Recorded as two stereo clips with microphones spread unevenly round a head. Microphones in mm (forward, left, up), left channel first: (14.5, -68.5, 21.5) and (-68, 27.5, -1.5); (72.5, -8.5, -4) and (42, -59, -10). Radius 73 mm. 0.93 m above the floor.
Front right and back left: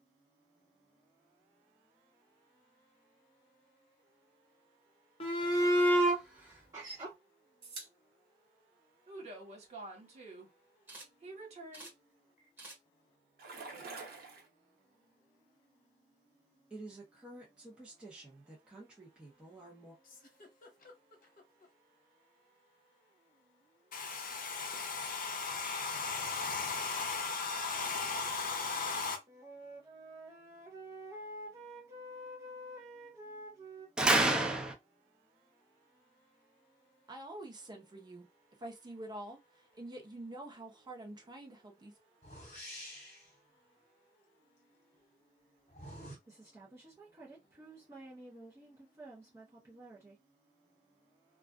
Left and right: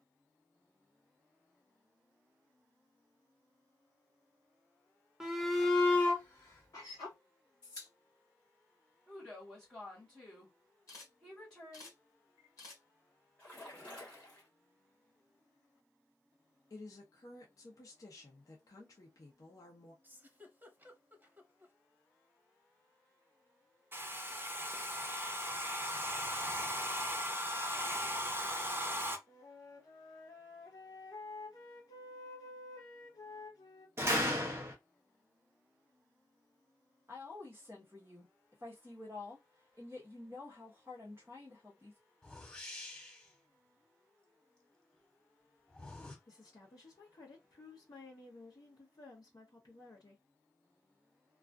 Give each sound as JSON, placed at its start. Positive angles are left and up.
{"t": 5.2, "sound": "a shout", "azimuth_deg": -60, "distance_m": 0.8}
{"t": 7.6, "sound": "a pop", "azimuth_deg": 110, "distance_m": 1.4}
{"t": 9.1, "sound": "a woman speaking", "azimuth_deg": 145, "distance_m": 1.3}
{"t": 10.9, "sound": "a camera shutter", "azimuth_deg": 65, "distance_m": 1.2}
{"t": 13.4, "sound": "a splash", "azimuth_deg": 135, "distance_m": 0.9}
{"t": 16.7, "sound": "a woman speaking", "azimuth_deg": 60, "distance_m": 0.6}
{"t": 20.0, "sound": "a giggle", "azimuth_deg": -65, "distance_m": 0.8}
{"t": 23.9, "sound": "a hair dryer", "azimuth_deg": -70, "distance_m": 0.6}
{"t": 29.3, "sound": "a flute", "azimuth_deg": 75, "distance_m": 0.6}
{"t": 34.0, "sound": "a door slam", "azimuth_deg": -155, "distance_m": 0.5}
{"t": 37.1, "sound": "a woman speaking", "azimuth_deg": 180, "distance_m": 0.8}
{"t": 42.2, "sound": "a whoosh", "azimuth_deg": -10, "distance_m": 1.0}
{"t": 46.3, "sound": "a woman speaking", "azimuth_deg": 65, "distance_m": 0.6}